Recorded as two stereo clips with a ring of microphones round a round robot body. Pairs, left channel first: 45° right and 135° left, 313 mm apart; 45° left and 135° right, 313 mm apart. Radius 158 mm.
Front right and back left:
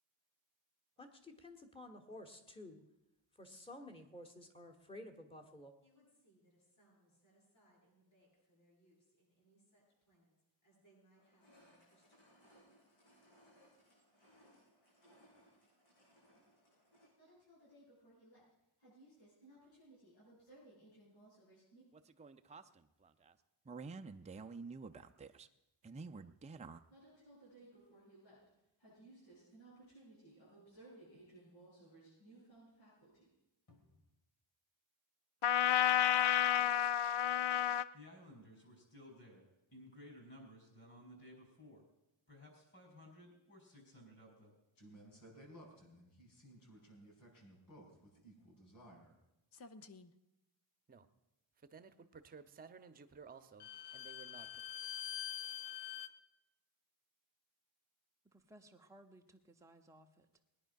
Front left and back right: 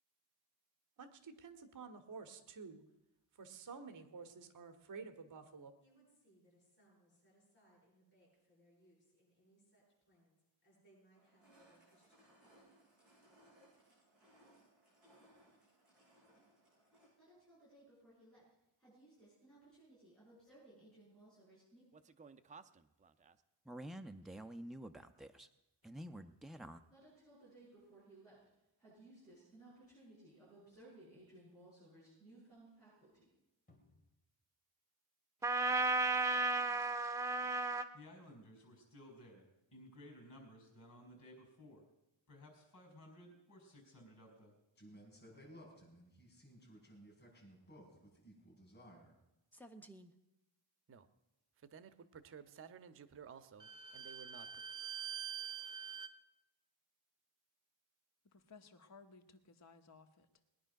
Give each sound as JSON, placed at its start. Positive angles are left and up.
{"t": 1.0, "sound": "a woman speaking", "azimuth_deg": -115, "distance_m": 1.5}
{"t": 5.8, "sound": "a woman speaking", "azimuth_deg": -10, "distance_m": 8.0}
{"t": 11.2, "sound": "crushing", "azimuth_deg": -50, "distance_m": 7.5}
{"t": 17.2, "sound": "a woman speaking", "azimuth_deg": -45, "distance_m": 6.5}
{"t": 21.9, "sound": "a man speaking", "azimuth_deg": 180, "distance_m": 0.6}
{"t": 23.6, "sound": "a man speaking", "azimuth_deg": 135, "distance_m": 0.5}
{"t": 26.9, "sound": "a woman speaking", "azimuth_deg": -40, "distance_m": 9.0}
{"t": 33.7, "sound": "a cupboard door", "azimuth_deg": -20, "distance_m": 2.5}
{"t": 35.4, "sound": "a trumpet", "azimuth_deg": -55, "distance_m": 0.5}
{"t": 37.9, "sound": "a man speaking", "azimuth_deg": 10, "distance_m": 5.0}
{"t": 44.8, "sound": "a man speaking", "azimuth_deg": -15, "distance_m": 4.5}
{"t": 49.5, "sound": "a woman speaking", "azimuth_deg": -35, "distance_m": 0.9}
{"t": 50.9, "sound": "a man speaking", "azimuth_deg": -170, "distance_m": 0.8}
{"t": 53.6, "sound": "a violin", "azimuth_deg": -60, "distance_m": 0.8}
{"t": 58.2, "sound": "a woman speaking", "azimuth_deg": 55, "distance_m": 1.1}